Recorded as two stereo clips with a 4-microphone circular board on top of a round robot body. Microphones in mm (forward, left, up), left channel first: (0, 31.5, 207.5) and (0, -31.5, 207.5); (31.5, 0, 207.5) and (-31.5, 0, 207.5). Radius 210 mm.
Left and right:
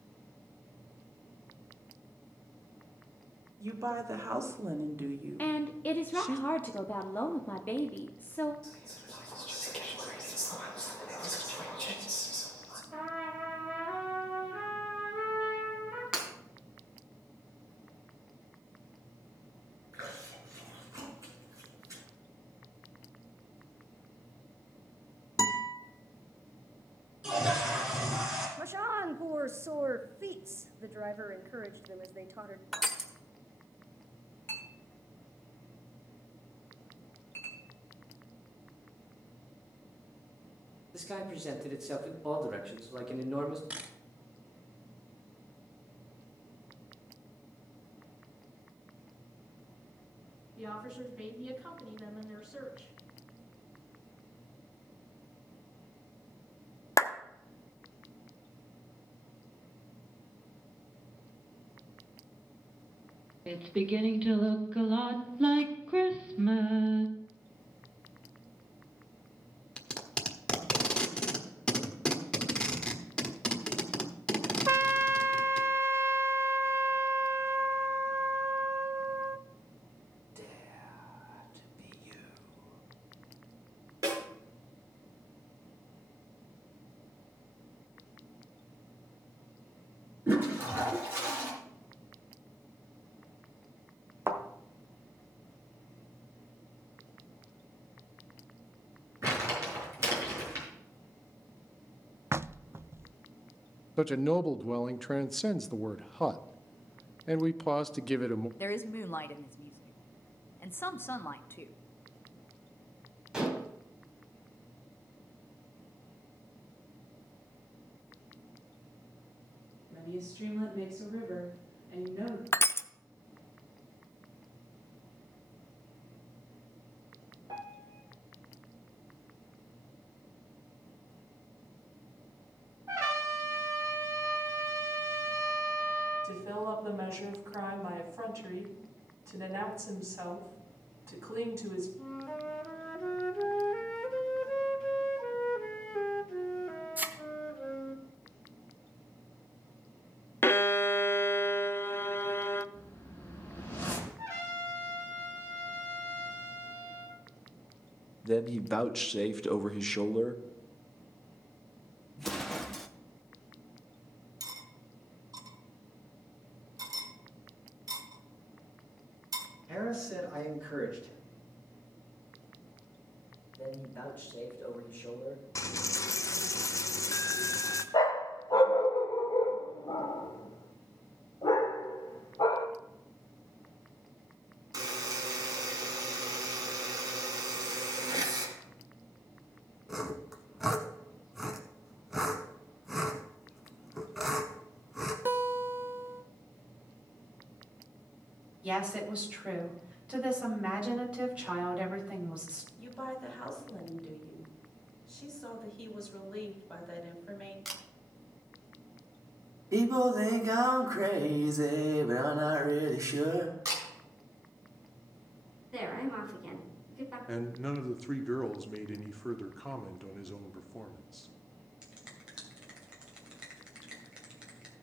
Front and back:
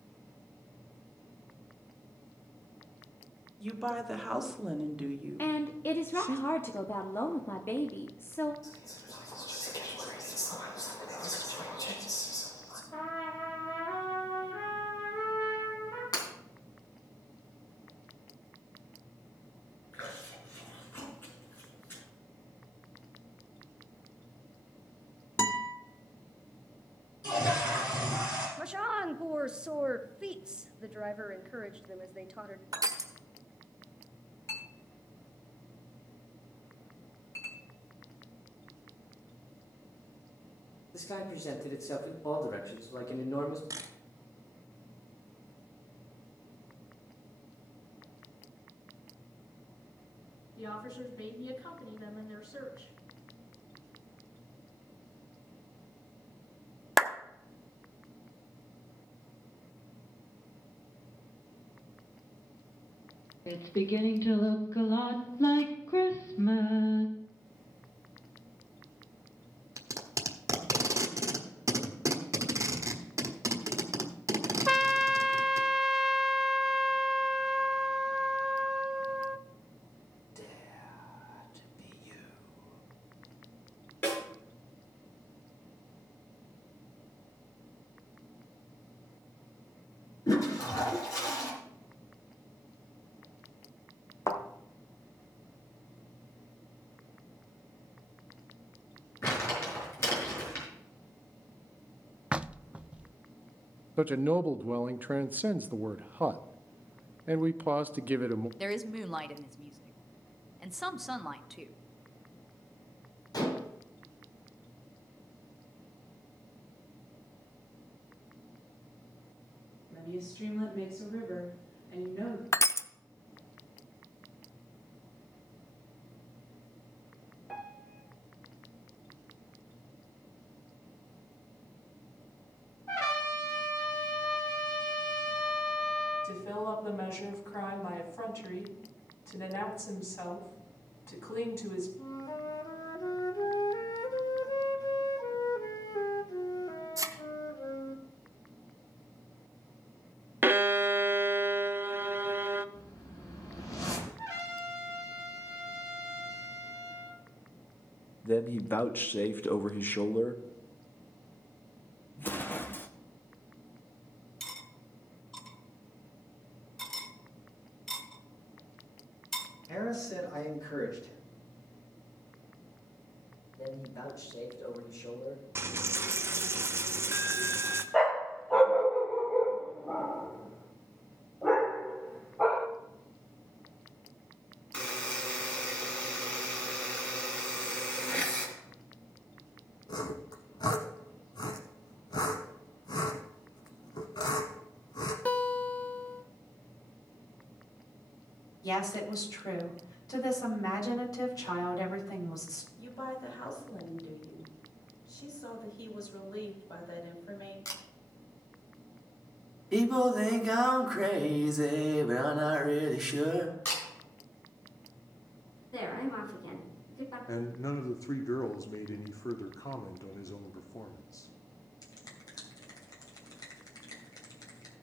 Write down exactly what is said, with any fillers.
You buy the house linen, do you? And it is rather hard to go about alone with my baby, so... Push on, poor sore feet, the driver encouraged them as they tottered. The sky presented itself in all directions like an enormous... The officers bade me accompany them in their search. It's beginning to look a lot like Christmas. Such a noble dwelling transcends the word hut, and we pause to give it a... Mo- there is moonlight in his music, and some sunlight, too. Many a streamlet makes a river, and you know... To fill up the measure of crime by effrontery, to denounce himself, to cling to his... Then he vouchsafed over his shoulder, Harris said I encouraged him. Then he vouchsafed over his shoulder. Yes, it was true. To this imaginative child, everything was... You buy the house linen, do you? She saw that he was relieved by that information. People think I'm crazy, but I'm not really sure. There, I'm off again. Goodbye. And none of the three girls made any further comment on his own performance.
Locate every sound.
3.6 s a woman speaking: 85° right, 2.0 m; by 6.4 s straight behind, 1.4 m
5.4 s a woman speaking: 40° left, 1.1 m
8.6 s whispering: 15° left, 2.5 m
12.9 s a trumpet: 25° right, 7 m
16.1 s breaking glass: 15° right, 3.5 m
19.9 s chewing: 55° right, 7 m
25.4 s a guitar: 55° left, 2.5 m
27.2 s a toilet flushing: 15° right, 6 m
28.6 s a woman speaking: 110° right, 1.0 m
32.7 s crushing: 175° right, 1.7 m
34.5 s a clink: 40° left, 2.5 m
40.9 s a man speaking: 10° right, 1.8 m
43.7 s a camera shutter: 160° right, 1.8 m
50.6 s a woman speaking: 15° right, 4.5 m
57.0 s a clap: 95° left, 1.4 m
63.5 s singing: 20° right, 1.6 m
69.8 s tape being pulled: 165° left, 1.4 m
74.7 s a trumpet: 95° right, 0.9 m
80.3 s whispering: 40° right, 3 m
84.0 s a snare drum: 55° right, 4.5 m
90.3 s a toilet flushing: 30° right, 3.5 m
94.3 s a thud: 40° right, 1.2 m
99.2 s crumpling: 45° right, 5.5 m
102.3 s knocking: 115° right, 0.6 m
104.0 s a man speaking: 170° left, 0.8 m
108.6 s a woman speaking: 95° left, 1.0 m
113.3 s dishes clattering: 10° right, 2.5 m
119.9 s a woman speaking: 45° right, 6.5 m
122.5 s crushing: 40° left, 0.7 m
127.5 s a piano: 90° right, 2.5 m
132.9 s a trumpet: 45° right, 4.5 m
136.2 s a woman speaking: 45° right, 4.5 m
142.0 s a flute: 10° left, 1.0 m
147.0 s a thud: 155° right, 0.9 m
150.4 s a violin: 130° left, 0.7 m
152.8 s a whoosh: 30° left, 2.5 m
154.2 s a trumpet: 45° right, 4 m
158.2 s a man speaking: 10° left, 1.1 m
162.2 s an explosion: 10° left, 1.4 m
164.4 s cutlery clinking: 85° right, 1.2 m
169.7 s a man speaking: 25° right, 6 m
173.6 s a man speaking: 25° left, 3 m
175.6 s a dropped coin: 125° left, 0.6 m
177.9 s a dog barking: 80° left, 0.5 m
184.7 s a buzzer: 70° right, 2 m
189.9 s sawing: straight ahead, 0.8 m
195.2 s a guitar: 60° right, 1.5 m
198.6 s a woman speaking: 20° right, 3.5 m
202.8 s a woman speaking: 10° left, 3.5 m
207.7 s a camera shutter: straight ahead, 2.0 m
209.7 s singing: 95° right, 2 m
213.7 s a camera shutter: 50° right, 5.5 m
215.7 s a woman speaking: 15° right, 5.5 m
217.3 s a man speaking: 5° left, 1.1 m
221.8 s a finger snap: 15° right, 3 m